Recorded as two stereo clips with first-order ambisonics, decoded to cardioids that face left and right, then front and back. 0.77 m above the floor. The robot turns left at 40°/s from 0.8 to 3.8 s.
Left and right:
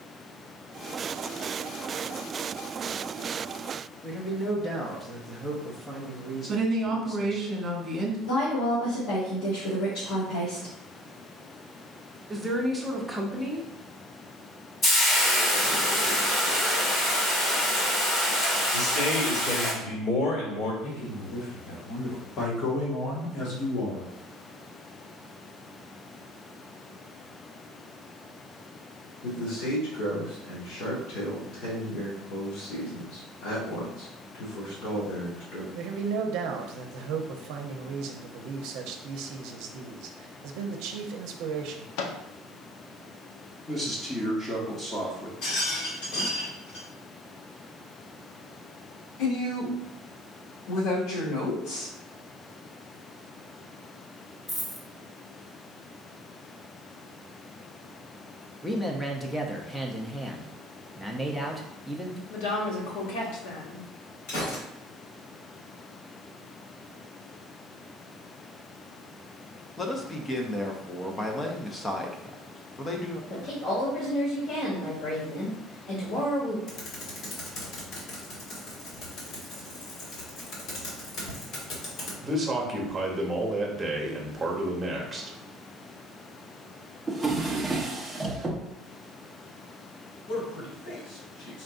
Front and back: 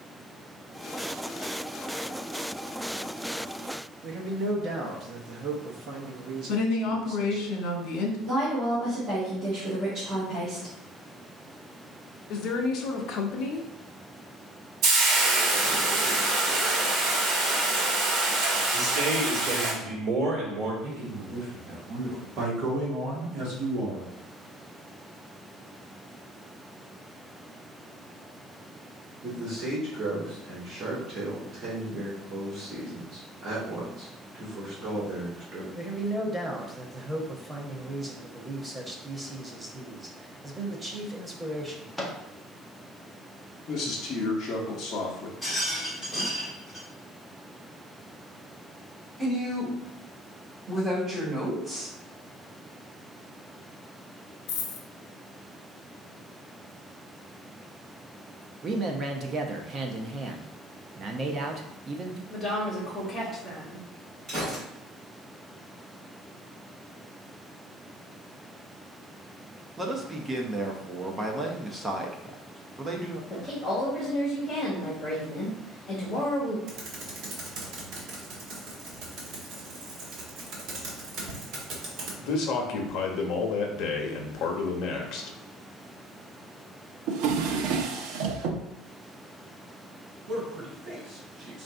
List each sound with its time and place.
4.0 s a man speaking: 155° left, 0.9 m
6.5 s a woman speaking: 20° right, 1.2 m
8.3 s a woman speaking: 110° left, 2 m
12.3 s a woman speaking: 10° right, 0.8 m
14.8 s frying: 150° left, 1.6 m
18.7 s a man speaking: 125° left, 2.5 m
20.8 s a man speaking: 120° left, 1.6 m
22.4 s a man speaking: 140° left, 1.7 m
29.2 s a man speaking: 120° left, 2.5 m
35.8 s a man speaking: 100° right, 0.7 m
42.0 s a microwave: 85° left, 0.5 m
43.7 s a man speaking: 25° left, 0.9 m
45.4 s a rattle: 90° left, 1.7 m
49.2 s a woman speaking: 105° left, 2 m
54.5 s a dropped coin: 10° left, 1.0 m
58.6 s a man speaking: 170° left, 0.6 m
62.3 s a woman speaking: 85° left, 1.3 m
64.3 s a gunshot: 110° left, 2.5 m
69.8 s a man speaking: 130° left, 0.6 m
73.3 s a woman speaking: 70° left, 1.4 m
76.7 s typing on a keyboard: 140° left, 1.4 m
82.2 s a man speaking: 15° right, 1.0 m
87.1 s a drawer: 170° right, 0.7 m
90.3 s a man speaking: 130° left, 2.5 m